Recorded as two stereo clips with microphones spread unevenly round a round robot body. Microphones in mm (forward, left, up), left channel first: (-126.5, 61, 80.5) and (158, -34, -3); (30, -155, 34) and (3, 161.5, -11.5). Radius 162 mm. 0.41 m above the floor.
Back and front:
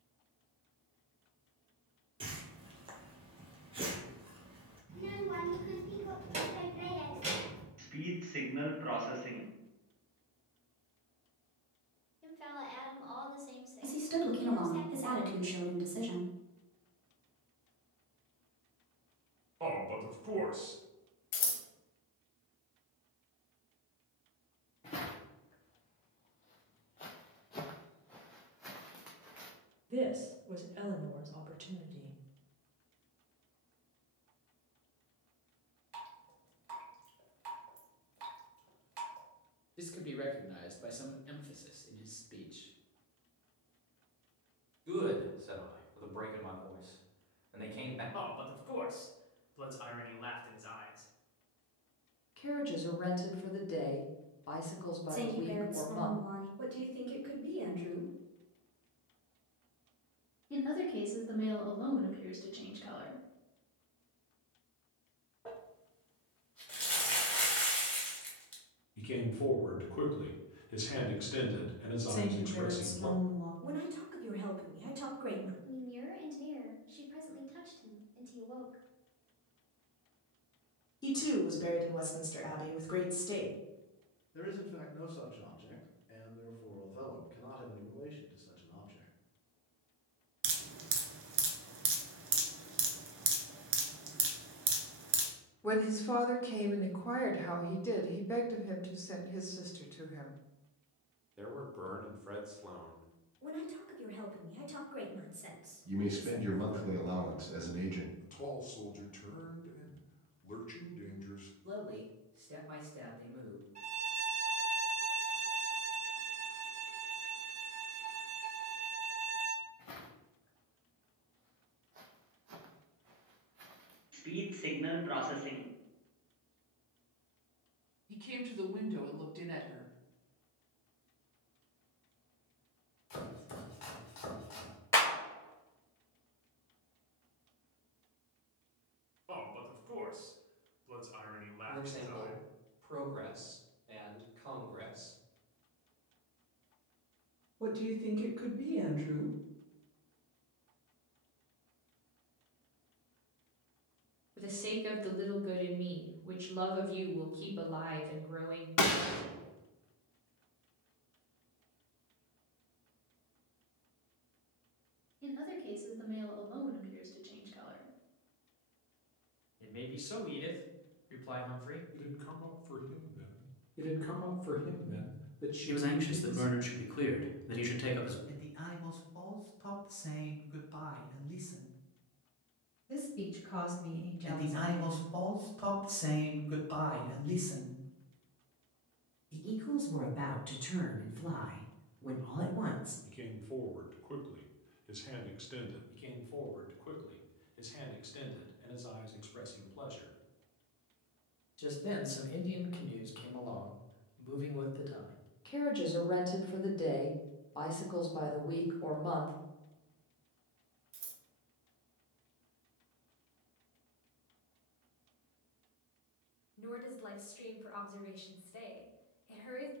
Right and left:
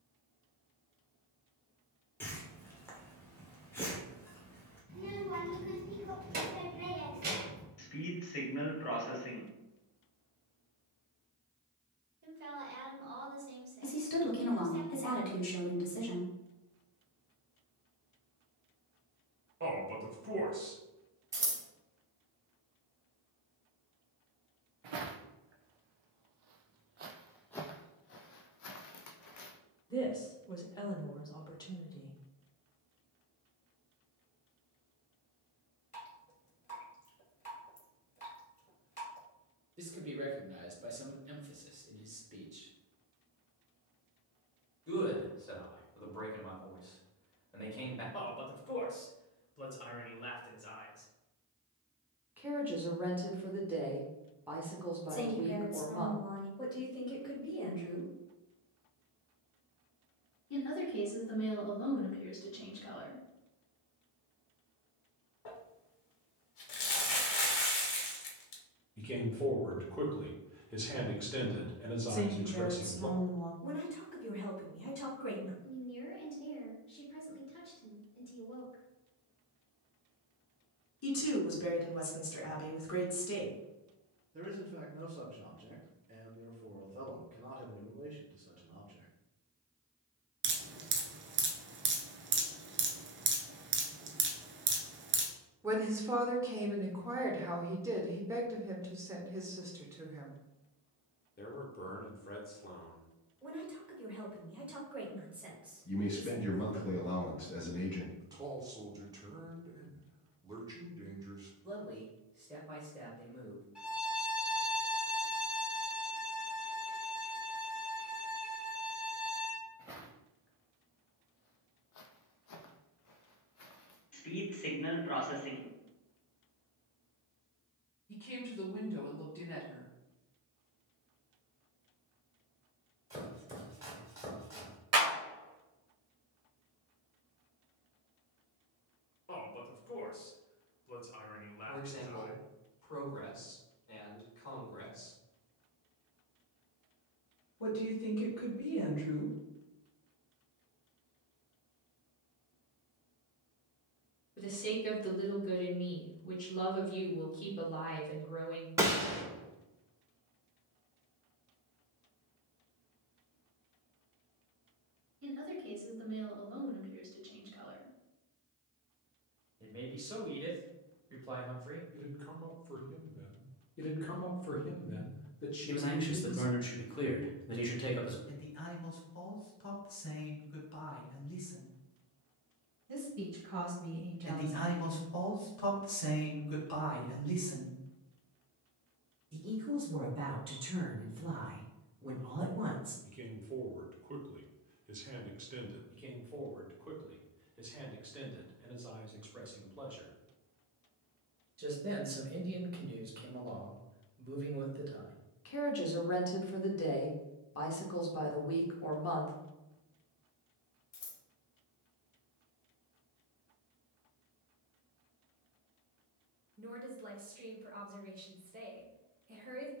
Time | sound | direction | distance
2.2 | a whoosh | 5° left | 1.1 m
4.9 | a child speaking | 40° left | 1.8 m
7.8 | a man speaking | 70° right | 1.7 m
12.2 | a woman speaking | 55° left | 1.5 m
13.8 | a woman speaking | 45° right | 1.8 m
19.6 | a man speaking | 40° left | 1.9 m
21.3 | scissors | 175° left | 0.7 m
24.8 | footsteps | 95° left | 1.3 m
29.9 | a woman speaking | 5° right | 1.0 m
35.9 | dripping | 15° right | 1.9 m
39.8 | a man speaking | 55° left | 1.2 m
44.9 | a man speaking | straight ahead | 1.9 m
48.1 | a man speaking | 155° right | 1.2 m
52.4 | a woman speaking | 150° left | 0.9 m
55.1 | a woman speaking | 40° right | 1.3 m
56.6 | a woman speaking | 5° right | 1.8 m
60.5 | a woman speaking | 95° right | 1.1 m
65.5 | crumpling | 105° right | 1.1 m
69.0 | a man speaking | straight behind | 0.9 m
72.1 | a woman speaking | 175° left | 0.8 m
73.6 | a woman speaking | 50° right | 1.4 m
75.6 | a woman speaking | 10° right | 1.6 m
81.0 | a woman speaking | 105° right | 1.1 m
84.3 | a man speaking | 110° left | 0.9 m
90.4 | dripping | 35° left | 0.9 m
95.6 | a woman speaking | 50° left | 0.8 m
101.4 | a man speaking | 50° right | 0.8 m
103.4 | a woman speaking | 20° left | 1.6 m
105.8 | a man speaking | 25° right | 2.0 m
108.2 | a man speaking | 95° left | 0.9 m
111.6 | a man speaking | 10° left | 1.3 m
113.8 | a violin | 20° left | 0.7 m
119.8 | footsteps | straight behind | 1.3 m
124.1 | a man speaking | 25° right | 1.4 m
128.1 | a woman speaking | 5° left | 1.5 m
133.1 | chopping | 165° left | 1.5 m
134.9 | a clap | 70° left | 1.4 m
139.3 | a man speaking | 25° right | 1.3 m
141.7 | a man speaking | 60° right | 1.9 m
147.6 | a woman speaking | 80° right | 1.2 m
154.4 | a woman speaking | 35° right | 1.2 m
158.8 | a gunshot | 160° left | 0.8 m
165.2 | a woman speaking | 55° left | 1.7 m
169.6 | a man speaking | 165° left | 1.2 m
171.9 | a man speaking | straight behind | 0.9 m
173.8 | a man speaking | 90° right | 0.8 m
175.7 | a man speaking | 165° right | 0.8 m
178.3 | a man speaking | 135° right | 1.2 m
182.9 | a woman speaking | 90° left | 2.0 m
184.2 | a man speaking | 105° right | 1.4 m
189.3 | a woman speaking | 50° left | 1.2 m
193.0 | a man speaking | 55° left | 1.0 m
195.9 | a man speaking | 175° left | 1.2 m
201.6 | a man speaking | 140° left | 1.0 m
205.4 | a woman speaking | 110° right | 0.9 m
210.9 | scissors | 40° right | 0.8 m
216.6 | a woman speaking | 135° left | 1.1 m